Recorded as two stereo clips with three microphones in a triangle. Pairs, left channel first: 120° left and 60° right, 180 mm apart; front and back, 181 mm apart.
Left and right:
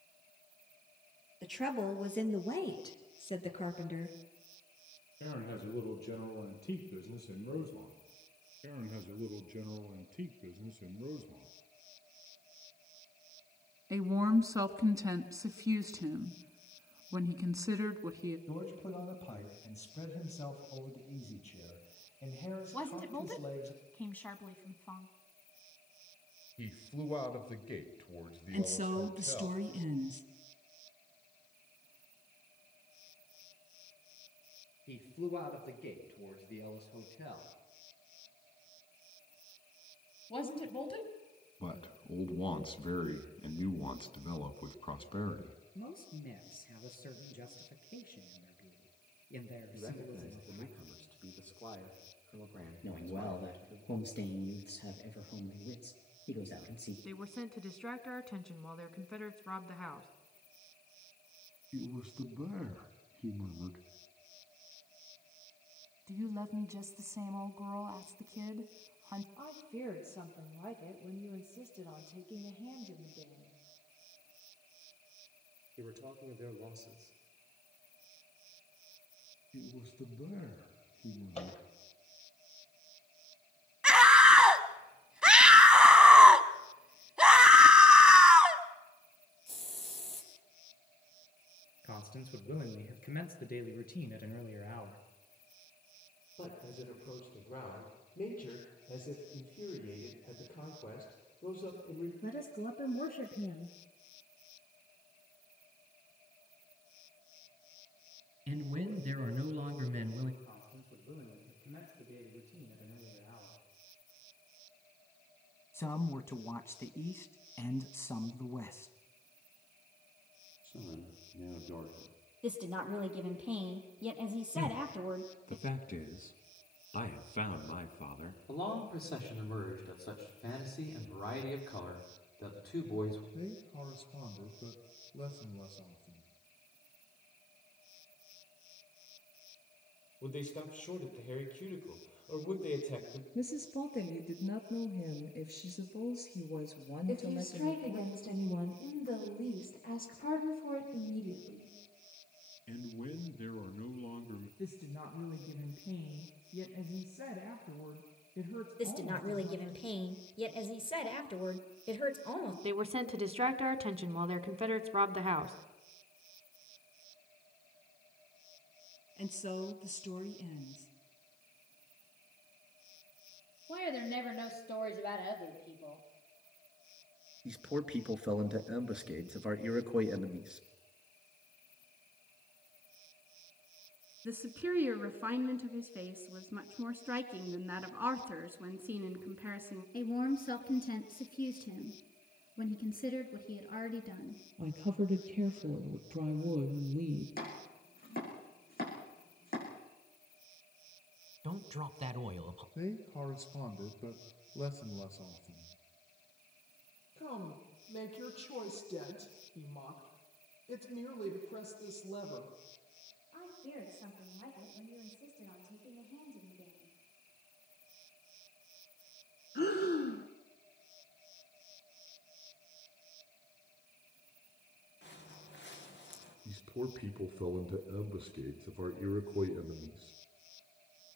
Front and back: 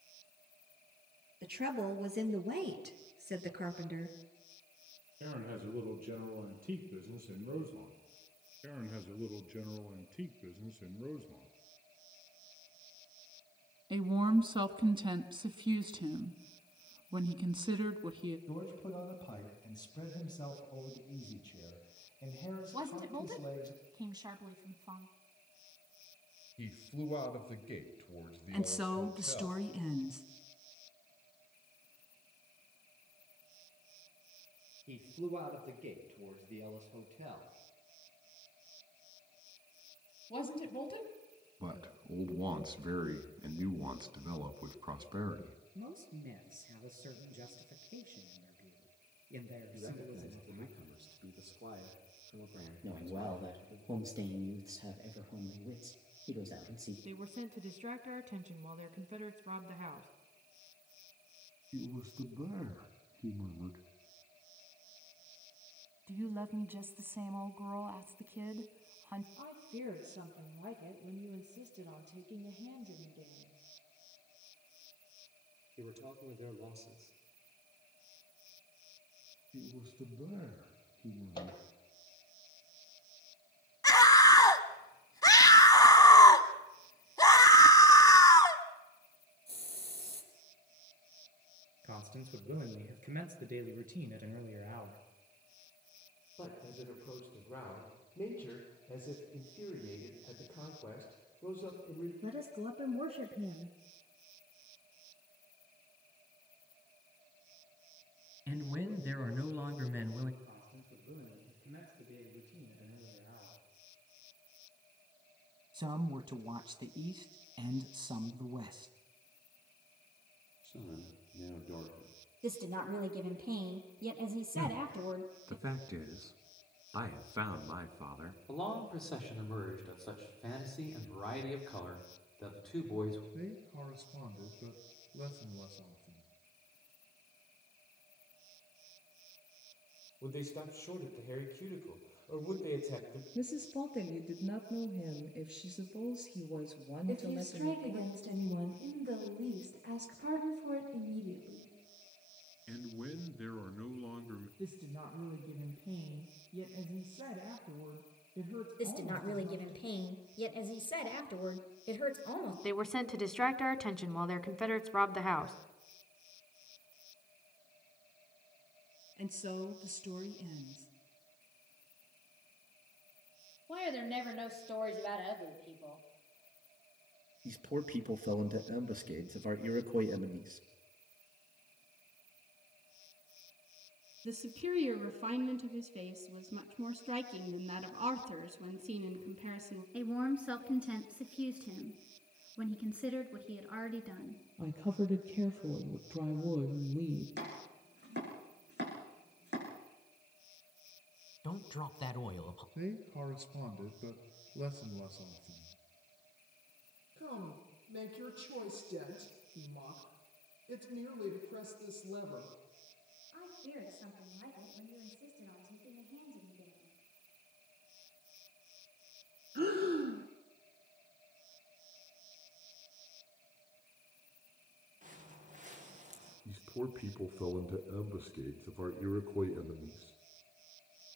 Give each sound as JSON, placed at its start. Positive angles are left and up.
{"t": 1.4, "sound": "a woman speaking", "azimuth_deg": -150, "distance_m": 4.0}
{"t": 5.2, "sound": "a man speaking", "azimuth_deg": 145, "distance_m": 4.5}
{"t": 8.6, "sound": "a man speaking", "azimuth_deg": -95, "distance_m": 3.0}
{"t": 13.9, "sound": "a woman speaking", "azimuth_deg": -125, "distance_m": 1.4}
{"t": 18.5, "sound": "a man speaking", "azimuth_deg": 70, "distance_m": 5.5}
{"t": 22.7, "sound": "a woman speaking", "azimuth_deg": -175, "distance_m": 1.4}
{"t": 26.6, "sound": "a man speaking", "azimuth_deg": 55, "distance_m": 2.0}
{"t": 28.5, "sound": "a woman speaking", "azimuth_deg": -95, "distance_m": 2.5}
{"t": 34.9, "sound": "a man speaking", "azimuth_deg": 135, "distance_m": 4.5}
{"t": 40.3, "sound": "a woman speaking", "azimuth_deg": 60, "distance_m": 3.0}
{"t": 41.6, "sound": "a man speaking", "azimuth_deg": 140, "distance_m": 1.9}
{"t": 45.8, "sound": "a man speaking", "azimuth_deg": 145, "distance_m": 3.5}
{"t": 49.7, "sound": "a man speaking", "azimuth_deg": -160, "distance_m": 6.0}
{"t": 52.8, "sound": "a man speaking", "azimuth_deg": 110, "distance_m": 4.0}
{"t": 57.0, "sound": "a woman speaking", "azimuth_deg": -155, "distance_m": 1.8}
{"t": 61.7, "sound": "a man speaking", "azimuth_deg": -140, "distance_m": 1.4}
{"t": 66.1, "sound": "a woman speaking", "azimuth_deg": -115, "distance_m": 1.1}
{"t": 69.4, "sound": "a woman speaking", "azimuth_deg": -165, "distance_m": 5.5}
{"t": 75.8, "sound": "a man speaking", "azimuth_deg": -130, "distance_m": 3.5}
{"t": 79.5, "sound": "a man speaking", "azimuth_deg": 115, "distance_m": 4.0}
{"t": 81.3, "sound": "a microwave", "azimuth_deg": 65, "distance_m": 3.5}
{"t": 83.8, "sound": "a scream", "azimuth_deg": 15, "distance_m": 1.0}
{"t": 89.5, "sound": "a hiss", "azimuth_deg": -150, "distance_m": 4.0}
{"t": 91.8, "sound": "a man speaking", "azimuth_deg": 145, "distance_m": 3.0}
{"t": 96.4, "sound": "a man speaking", "azimuth_deg": 80, "distance_m": 5.5}
{"t": 102.2, "sound": "a woman speaking", "azimuth_deg": 135, "distance_m": 1.8}
{"t": 108.5, "sound": "a man speaking", "azimuth_deg": -100, "distance_m": 3.0}
{"t": 110.4, "sound": "a man speaking", "azimuth_deg": 170, "distance_m": 9.5}
{"t": 115.7, "sound": "a man speaking", "azimuth_deg": 175, "distance_m": 1.0}
{"t": 120.6, "sound": "a man speaking", "azimuth_deg": 85, "distance_m": 3.5}
{"t": 122.4, "sound": "a woman speaking", "azimuth_deg": -145, "distance_m": 4.5}
{"t": 124.5, "sound": "a man speaking", "azimuth_deg": 115, "distance_m": 1.9}
{"t": 128.5, "sound": "a man speaking", "azimuth_deg": 90, "distance_m": 7.0}
{"t": 133.3, "sound": "a man speaking", "azimuth_deg": 175, "distance_m": 3.5}
{"t": 140.2, "sound": "a man speaking", "azimuth_deg": 75, "distance_m": 4.5}
{"t": 143.3, "sound": "a woman speaking", "azimuth_deg": 95, "distance_m": 2.5}
{"t": 147.1, "sound": "a woman speaking", "azimuth_deg": 160, "distance_m": 7.0}
{"t": 152.7, "sound": "a man speaking", "azimuth_deg": 90, "distance_m": 1.7}
{"t": 154.6, "sound": "a woman speaking", "azimuth_deg": 120, "distance_m": 2.5}
{"t": 158.8, "sound": "a woman speaking", "azimuth_deg": 60, "distance_m": 2.5}
{"t": 162.6, "sound": "a woman speaking", "azimuth_deg": -85, "distance_m": 1.2}
{"t": 169.2, "sound": "a woman speaking", "azimuth_deg": 155, "distance_m": 2.0}
{"t": 173.7, "sound": "a woman speaking", "azimuth_deg": 90, "distance_m": 4.5}
{"t": 177.4, "sound": "a man speaking", "azimuth_deg": -145, "distance_m": 2.0}
{"t": 184.2, "sound": "a woman speaking", "azimuth_deg": -135, "distance_m": 1.9}
{"t": 189.9, "sound": "a woman speaking", "azimuth_deg": 100, "distance_m": 2.5}
{"t": 194.6, "sound": "a woman speaking", "azimuth_deg": -105, "distance_m": 5.0}
{"t": 197.4, "sound": "chopping", "azimuth_deg": 155, "distance_m": 7.0}
{"t": 201.4, "sound": "a man speaking", "azimuth_deg": -40, "distance_m": 1.1}
{"t": 202.8, "sound": "a man speaking", "azimuth_deg": -165, "distance_m": 2.5}
{"t": 207.2, "sound": "a woman speaking", "azimuth_deg": 175, "distance_m": 6.5}
{"t": 213.3, "sound": "a woman speaking", "azimuth_deg": 170, "distance_m": 9.5}
{"t": 219.6, "sound": "breathing", "azimuth_deg": 145, "distance_m": 2.0}
{"t": 225.0, "sound": "footsteps", "azimuth_deg": 135, "distance_m": 6.0}
{"t": 226.4, "sound": "a man speaking", "azimuth_deg": -105, "distance_m": 1.6}